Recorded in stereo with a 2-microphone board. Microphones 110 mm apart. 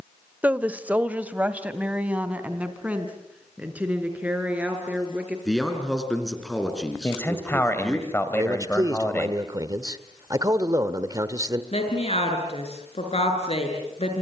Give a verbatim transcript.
So the soldiers rushed at Mariana and the prince, intending to carry out their wicked... The young husband's apologies. The intense power Andrew felt later in Burn Holiday. Your acquaintance. I called alone on the Countess... Let me out of this, for God's sake. Let me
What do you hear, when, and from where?
0.4 s a woman speaking: 15° right (ahead or behind), 1.1 m; by 5.3 s 10° right (ahead or behind), 6 m
5.5 s a man speaking: 5° left (ahead or behind), 4.5 m
7.0 s a man speaking: 20° left (ahead or behind), 2.5 m
8.3 s a man speaking: 35° right (ahead or behind), 1.4 m
11.7 s a woman speaking: 65° left (ahead or behind), 7 m